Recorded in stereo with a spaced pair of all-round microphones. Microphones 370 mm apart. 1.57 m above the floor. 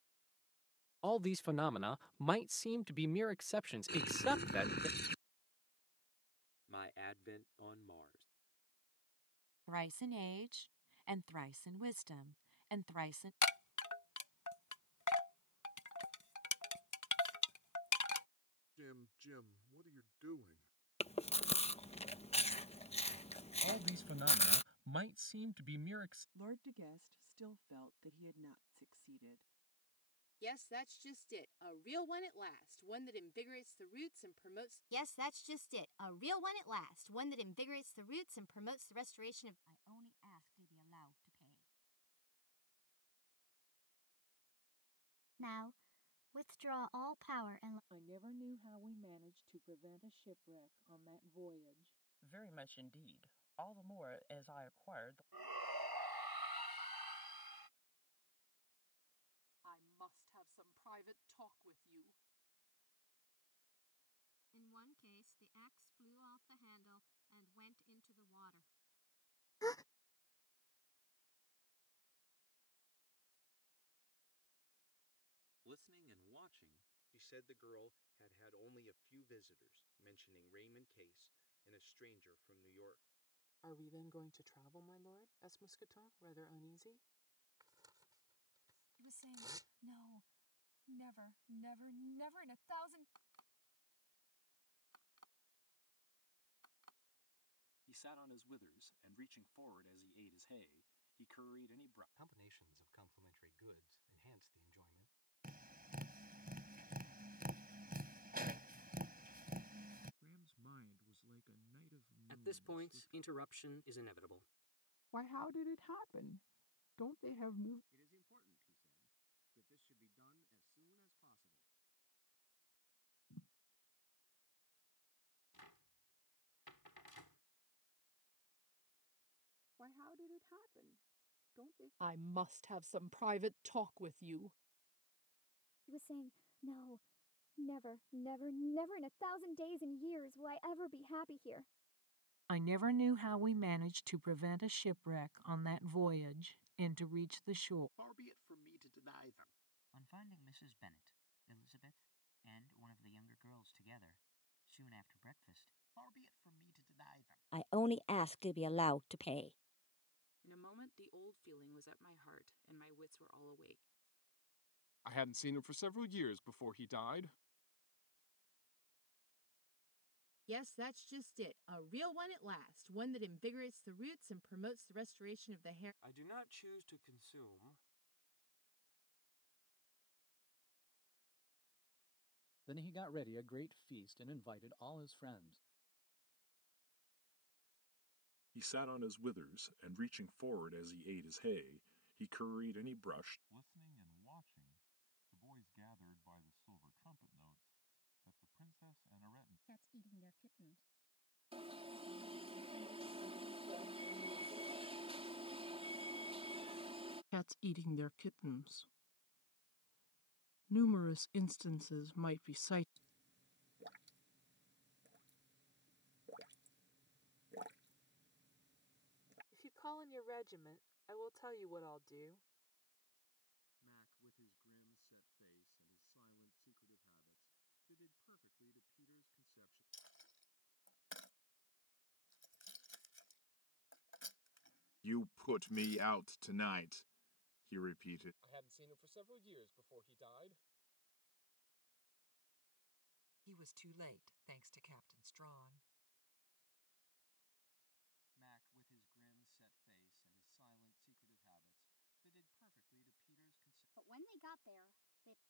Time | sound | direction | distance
1.0 | a man speaking | centre (ahead or behind) | ?
3.9 | a whoosh | 25° left (ahead or behind) | ?
6.7 | a man speaking | 30° left (ahead or behind) | ?
9.7 | a woman speaking | 65° right (ahead or behind) | ?
13.4 | a chime | 55° left (ahead or behind) | ?
18.8 | a man speaking | 40° right (ahead or behind) | ?
21.0 | chewing | 15° left (ahead or behind) | ?
23.6 | a man speaking | 35° right (ahead or behind) | ?
26.4 | a woman speaking | 75° right (ahead or behind) | ?
30.4 | a woman speaking | 25° left (ahead or behind) | ?
34.9 | a woman speaking | 55° left (ahead or behind) | ?
39.7 | a woman speaking | 65° right (ahead or behind) | ?
45.4 | a woman speaking | 60° right (ahead or behind) | ?
47.9 | a woman speaking | 15° right (ahead or behind) | ?
52.2 | a woman speaking | 5° left (ahead or behind) | ?
55.3 | a shout | 75° right (ahead or behind) | ?
59.6 | a woman speaking | 75° right (ahead or behind) | ?
64.5 | a woman speaking | 45° left (ahead or behind) | ?
69.6 | a gasp | 10° left (ahead or behind) | ?
75.7 | a man speaking | 35° right (ahead or behind) | ?
77.1 | a man speaking | 35° left (ahead or behind) | ?
83.6 | a woman speaking | 10° left (ahead or behind) | ?
87.6 | tearing paper | 10° right (ahead or behind) | ?
89.0 | a woman speaking | 60° right (ahead or behind) | ?
93.2 | an alarm clock | 40° right (ahead or behind) | ?
97.9 | a man speaking | 80° left | ?
102.2 | a man speaking | 85° right | ?
105.4 | tapping | 25° right (ahead or behind) | ?
110.2 | a man speaking | 30° right (ahead or behind) | ?
112.3 | a man speaking | 55° left (ahead or behind) | ?
115.1 | a woman speaking | 65° left (ahead or behind) | ?
117.9 | a man speaking | 30° right (ahead or behind) | ?
123.3 | a thud | 65° left (ahead or behind) | ?
125.5 | a cupboard door | 70° left (ahead or behind) | ?
129.8 | a woman speaking | 10° right (ahead or behind) | ?
132.0 | a woman speaking | 20° right (ahead or behind) | ?
135.9 | a woman speaking | 15° left (ahead or behind) | ?
142.5 | a woman speaking | 65° right (ahead or behind) | ?
148.0 | a man speaking | 55° left (ahead or behind) | ?
149.9 | a man speaking | 75° left (ahead or behind) | ?
156.0 | a man speaking | 85° left | ?
157.5 | a woman speaking | 15° left (ahead or behind) | ?
160.4 | a woman speaking | 45° left (ahead or behind) | ?
165.1 | a man speaking | 65° left (ahead or behind) | ?
170.5 | a woman speaking | 35° right (ahead or behind) | ?
176.0 | a man speaking | 85° left | ?
182.7 | a man speaking | 10° left (ahead or behind) | ?
188.6 | a man speaking | 40° right (ahead or behind) | ?
193.5 | a man speaking | 90° right | ?
199.7 | a woman speaking | 25° left (ahead or behind) | ?
201.5 | an alarm | 15° right (ahead or behind) | ?
207.3 | a woman speaking | 55° left (ahead or behind) | ?
213.0 | a pop | 30° right (ahead or behind) | ?
219.5 | a woman speaking | 10° left (ahead or behind) | ?
223.8 | a man speaking | 70° left (ahead or behind) | ?
229.9 | a dropped coin | 35° left (ahead or behind) | ?
235.0 | a man speaking | 45° left (ahead or behind) | ?
238.4 | a man speaking | 15° right (ahead or behind) | ?
243.5 | a woman speaking | 55° right (ahead or behind) | ?
248.4 | a man speaking | 85° left | ?
254.0 | a woman speaking | 65° left (ahead or behind) | ?